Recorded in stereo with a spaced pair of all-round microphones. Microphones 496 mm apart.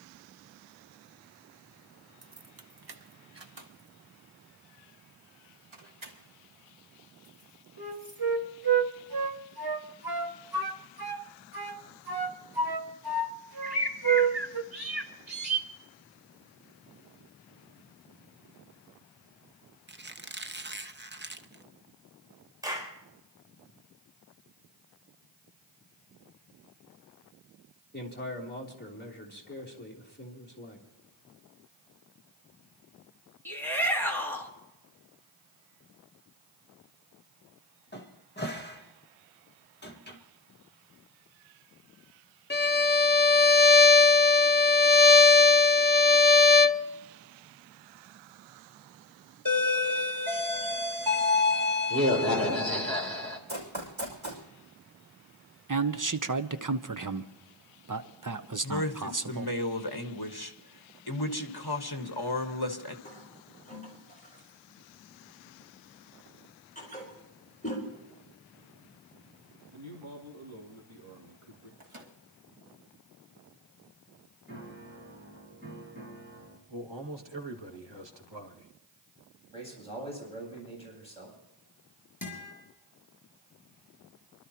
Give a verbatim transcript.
The entire monster measured scarcely a finger's length. Yeah! And she tried to comfort him, but that was not Mirth possible. Mirth is the mail of anguish, in which it cautions Arn lest... The new marvel alone of the Arn could bring... Oh, almost everybody has to buy. Grace was always a rogue in nature herself.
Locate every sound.
2.2 s keys jangling: 30° right (ahead or behind), 0.6 m; by 8.3 s 80° right, 4 m
7.8 s a flute: 50° right (ahead or behind), 1.3 m
13.6 s a bird: 20° right (ahead or behind), 2 m
19.9 s a squeak: 20° right (ahead or behind), 0.8 m
22.6 s a clap: 10° right (ahead or behind), 4 m
27.9 s a man speaking: 20° left (ahead or behind), 3.5 m
33.5 s a shout: 5° left (ahead or behind), 2.5 m
37.9 s a cupboard door: 20° left (ahead or behind), 1.8 m
42.5 s a violin: 20° left (ahead or behind), 0.5 m
49.5 s a doorbell: 45° right (ahead or behind), 2.5 m
53.5 s running footsteps: 75° right (ahead or behind), 5.5 m
55.7 s a man speaking: 40° right (ahead or behind), 0.8 m
58.6 s a man speaking: 50° left (ahead or behind), 1.4 m
63.0 s a toilet flushing: 15° left (ahead or behind), 4.5 m
69.7 s a man speaking: 75° right (ahead or behind), 3 m
71.8 s a microwave: 85° right, 2 m
74.5 s a piano: 25° right (ahead or behind), 3.5 m
76.7 s a man speaking: 60° right (ahead or behind), 2 m
79.5 s a man speaking: 10° left (ahead or behind), 9 m
82.2 s a guitar: 40° left (ahead or behind), 5.5 m